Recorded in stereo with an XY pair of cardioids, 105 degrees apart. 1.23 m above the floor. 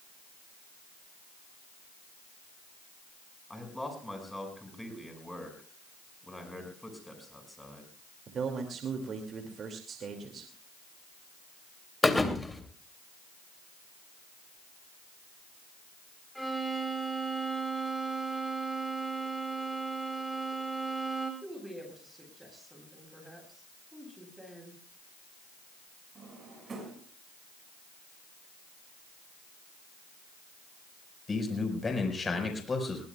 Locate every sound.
3.5 s a man speaking: 5° left, 6 m
8.3 s a man speaking: 55° right, 2.5 m
12.0 s a thud: 15° left, 2.5 m
16.4 s a violin: straight ahead, 3.5 m
21.4 s a woman speaking: 5° right, 10 m
26.1 s a drawer: 40° right, 6 m
31.3 s a man speaking: 30° left, 5 m